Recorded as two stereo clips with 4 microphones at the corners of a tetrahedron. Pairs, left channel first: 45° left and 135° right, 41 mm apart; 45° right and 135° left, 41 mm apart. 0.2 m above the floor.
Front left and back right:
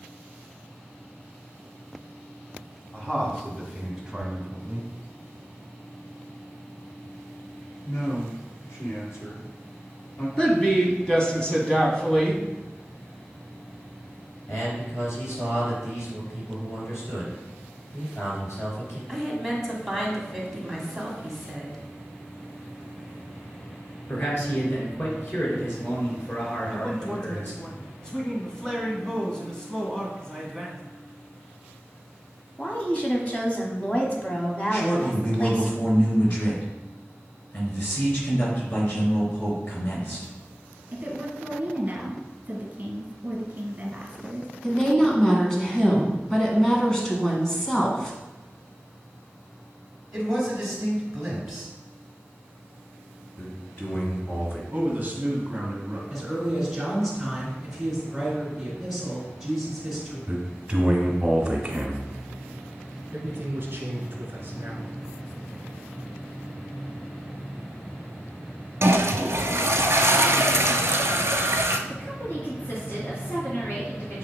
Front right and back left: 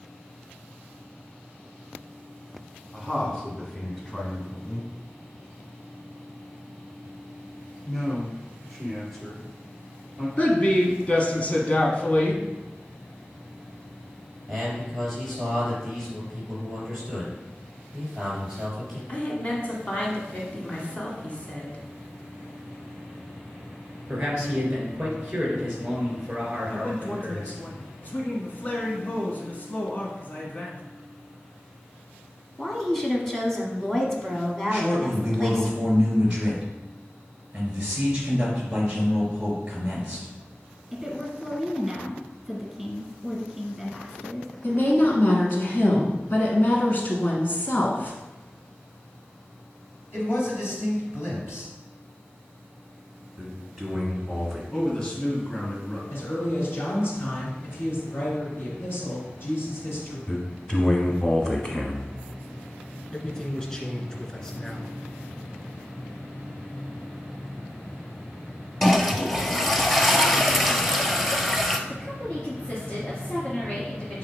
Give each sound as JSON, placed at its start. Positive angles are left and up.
{"t": 2.9, "sound": "a man speaking", "azimuth_deg": 15, "distance_m": 1.7}
{"t": 7.8, "sound": "a man speaking", "azimuth_deg": 50, "distance_m": 3.0}
{"t": 10.4, "sound": "a woman speaking", "azimuth_deg": -15, "distance_m": 1.2}
{"t": 14.5, "sound": "a man speaking", "azimuth_deg": 50, "distance_m": 3.0}
{"t": 19.1, "sound": "a woman speaking", "azimuth_deg": -40, "distance_m": 1.6}
{"t": 24.1, "sound": "a man speaking", "azimuth_deg": 70, "distance_m": 3.0}
{"t": 26.7, "sound": "a man speaking", "azimuth_deg": -25, "distance_m": 2.0}
{"t": 32.6, "sound": "a woman speaking", "azimuth_deg": 30, "distance_m": 1.3}
{"t": 34.7, "sound": "a man speaking", "azimuth_deg": 75, "distance_m": 3.5}
{"t": 40.9, "sound": "a woman speaking", "azimuth_deg": -135, "distance_m": 1.3}
{"t": 44.6, "sound": "a woman speaking", "azimuth_deg": -25, "distance_m": 1.7}
{"t": 50.1, "sound": "a man speaking", "azimuth_deg": -50, "distance_m": 3.0}
{"t": 53.4, "sound": "a man speaking", "azimuth_deg": 50, "distance_m": 2.0}
{"t": 54.7, "sound": "a man speaking", "azimuth_deg": -95, "distance_m": 2.0}
{"t": 56.1, "sound": "a woman speaking", "azimuth_deg": -55, "distance_m": 3.0}
{"t": 60.3, "sound": "a man speaking", "azimuth_deg": -90, "distance_m": 1.3}
{"t": 63.1, "sound": "a man speaking", "azimuth_deg": -110, "distance_m": 1.7}
{"t": 68.8, "sound": "a toilet flushing", "azimuth_deg": -130, "distance_m": 0.7}
{"t": 71.9, "sound": "a woman speaking", "azimuth_deg": 25, "distance_m": 2.0}